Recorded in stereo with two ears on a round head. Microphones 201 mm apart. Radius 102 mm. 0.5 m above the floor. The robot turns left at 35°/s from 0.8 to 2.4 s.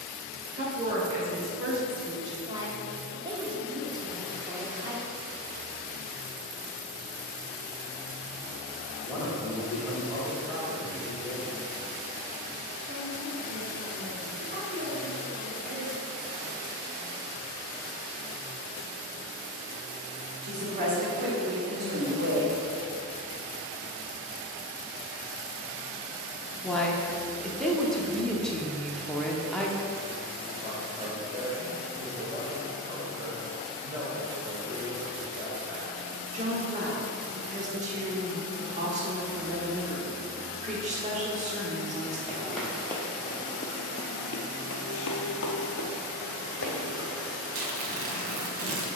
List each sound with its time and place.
0.5 s a woman speaking: 40° right, 2 m; by 2.4 s 95° right, 2 m
2.5 s a woman speaking: 20° right (ahead or behind), 1.3 m
9.0 s a man speaking: centre (ahead or behind), 1.9 m
12.9 s a woman speaking: 45° right (ahead or behind), 1.8 m
14.4 s a woman speaking: 35° right (ahead or behind), 1.8 m
20.4 s a woman speaking: 45° right (ahead or behind), 1.7 m
26.6 s a woman speaking: 5° left (ahead or behind), 0.8 m
30.6 s a man speaking: 25° right (ahead or behind), 1.5 m
36.3 s a woman speaking: 30° right (ahead or behind), 1.1 m
42.3 s footsteps: 5° right (ahead or behind), 1.1 m; by 47.1 s 55° left (ahead or behind), 1.7 m
47.5 s tearing paper: 65° right (ahead or behind), 1.1 m